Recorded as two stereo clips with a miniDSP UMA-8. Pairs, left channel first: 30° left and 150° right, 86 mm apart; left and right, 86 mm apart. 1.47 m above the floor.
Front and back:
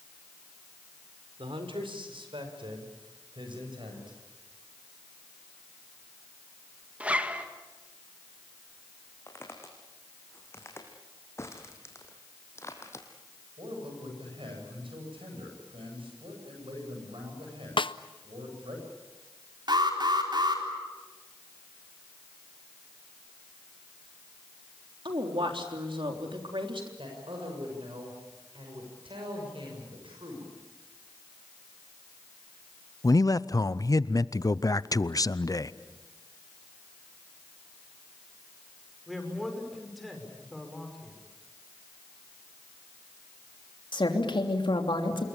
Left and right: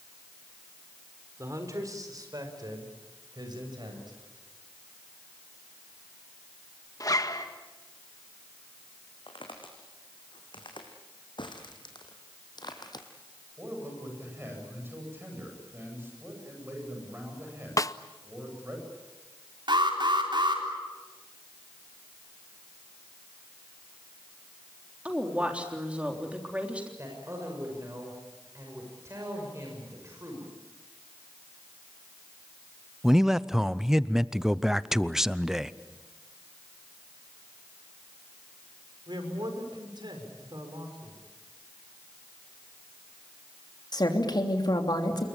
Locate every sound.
1.4 s a man speaking: 145° right, 4 m; by 4.2 s 120° right, 6.5 m
7.0 s a zipper: 135° left, 1.6 m
9.3 s footsteps: 90° left, 4.5 m; by 13.1 s 80° left, 2.5 m
13.6 s a man speaking: 155° right, 8.5 m
17.8 s a snare drum: 40° left, 0.6 m
19.7 s an alarm: 115° right, 4 m
25.1 s a woman speaking: 165° right, 3.5 m
27.0 s a woman speaking: 145° right, 6 m
33.0 s a man speaking: 5° right, 0.6 m
39.1 s a man speaking: 60° right, 5.5 m
43.9 s a woman speaking: 55° left, 3 m